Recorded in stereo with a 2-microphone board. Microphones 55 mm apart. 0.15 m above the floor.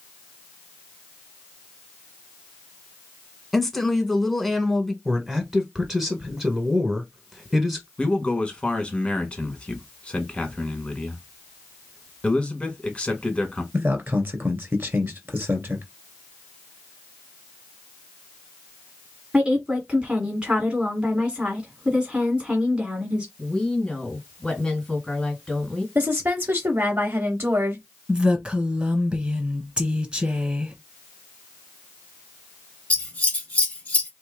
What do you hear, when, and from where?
3.5 s a woman speaking: centre (ahead or behind), 1.0 m
5.0 s a man speaking: 10° right (ahead or behind), 1.1 m
8.0 s a man speaking: 20° left (ahead or behind), 1.1 m
13.7 s a man speaking: 45° right (ahead or behind), 1.8 m
19.3 s a woman speaking: 15° right (ahead or behind), 1.5 m
23.4 s a woman speaking: 15° left (ahead or behind), 1.9 m
25.9 s a woman speaking: 45° right (ahead or behind), 2.5 m
28.1 s a woman speaking: 20° right (ahead or behind), 1.4 m
32.9 s scissors: 25° left (ahead or behind), 1.6 m